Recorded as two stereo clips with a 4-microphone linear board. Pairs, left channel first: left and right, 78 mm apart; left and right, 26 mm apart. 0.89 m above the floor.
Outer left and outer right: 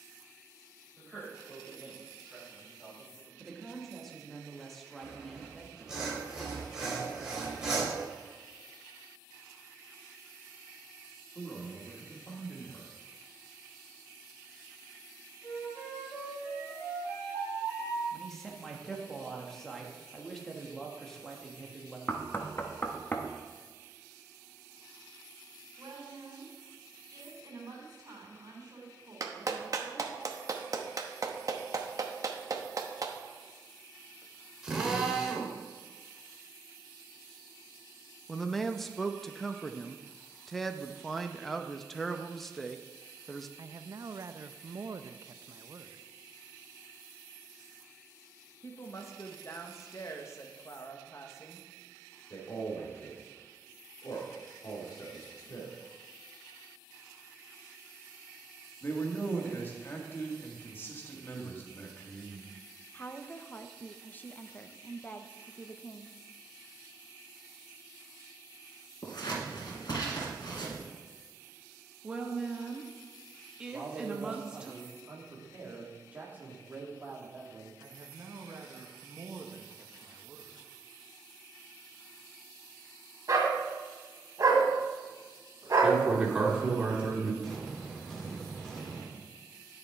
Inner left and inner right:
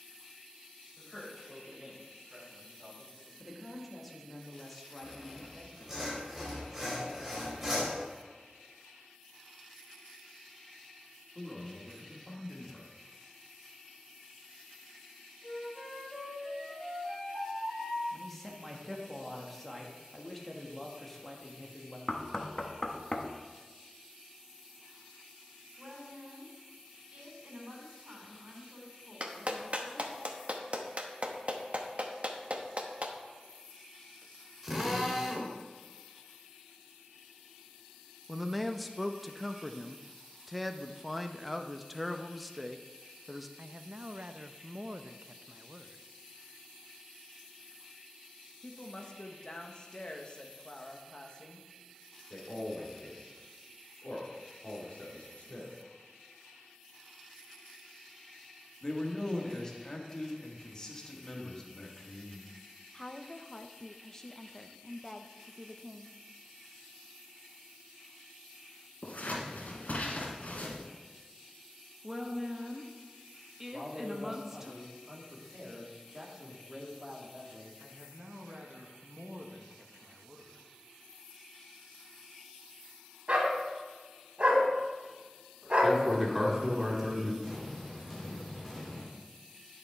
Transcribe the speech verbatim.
The curve spoke against expression of self-esteem. But the contrast was nonetheless striking and effective. The rollover is defined in terms. When he sent my fifth ball out of sight, I wished that his love for swiping hit his left foot. Well, if in a month's time I'm sort of full. When the man spoke to comfort him, Tad would find out his terrible mistake. That is, I have now rather more than kept my word. People must live downstairs, said Clara, passing. They always did. Or always did. They were known as active and consistent members of that community. How would her heart beat as she entered and begged to see the king? Well, ma'am, if While in a month's time, unprepared, Jackson's great cloud echoed, I have now rather more than kept my word. Therefore, the Garfield Arthur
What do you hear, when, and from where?
1.0 s a man speaking: 5° right (ahead or behind), 5 m; by 3.3 s 20° right (ahead or behind), 7 m
3.4 s a woman speaking: 5° left (ahead or behind), 1.7 m
5.0 s sawing: 10° right (ahead or behind), 4 m
11.3 s a man speaking: 30° left (ahead or behind), 1.8 m
15.4 s a flute: 15° right (ahead or behind), 3.5 m
18.1 s a man speaking: 5° left (ahead or behind), 1.4 m
22.1 s knocking: 25° left (ahead or behind), 0.8 m
25.8 s a woman speaking: 55° right (ahead or behind), 3.5 m
29.2 s a clap: 50° right (ahead or behind), 0.9 m
34.6 s a drill: 5° right (ahead or behind), 1.8 m
38.3 s a man speaking: centre (ahead or behind), 0.5 m
43.6 s a man speaking: 45° right (ahead or behind), 0.5 m
48.6 s a woman speaking: 40° left (ahead or behind), 1.1 m
52.3 s a man speaking: 55° left (ahead or behind), 3 m
58.8 s a man speaking: 25° left (ahead or behind), 1.8 m
62.9 s a woman speaking: 25° left (ahead or behind), 0.6 m
69.0 s scissors: 70° left (ahead or behind), 2.5 m
72.0 s a woman speaking: 15° right (ahead or behind), 1.1 m
73.7 s a man speaking: 25° right (ahead or behind), 2.5 m
77.8 s a man speaking: 45° right (ahead or behind), 1.2 m
83.3 s a dog barking: 50° right (ahead or behind), 2.5 m
85.8 s a man speaking: 10° right (ahead or behind), 2.5 m
87.4 s an explosion: 5° left (ahead or behind), 2.5 m